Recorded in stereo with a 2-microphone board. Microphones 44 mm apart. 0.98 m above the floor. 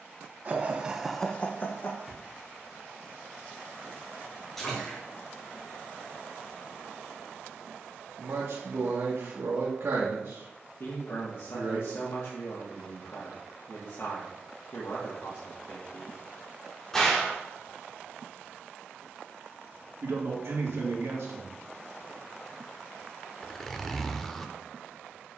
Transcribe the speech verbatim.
Much obliged for all your kindness. Being burned separates so much reality when you pray. Inside, you're whatever cosmic may be. You don't know anything against him.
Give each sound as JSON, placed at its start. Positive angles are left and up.
{"t": 0.5, "sound": "laughter", "side_deg": -35, "distance_m": 1.0}
{"t": 2.1, "sound": "a splash", "side_deg": 5, "distance_m": 3.5}
{"t": 8.2, "sound": "a man speaking", "side_deg": -70, "distance_m": 1.6}
{"t": 10.8, "sound": "a man speaking", "side_deg": 60, "distance_m": 1.6}
{"t": 16.9, "sound": "a gunshot", "side_deg": 10, "distance_m": 2.0}
{"t": 20.0, "sound": "a man speaking", "side_deg": -80, "distance_m": 2.0}
{"t": 23.4, "sound": "a zipper", "side_deg": 5, "distance_m": 0.7}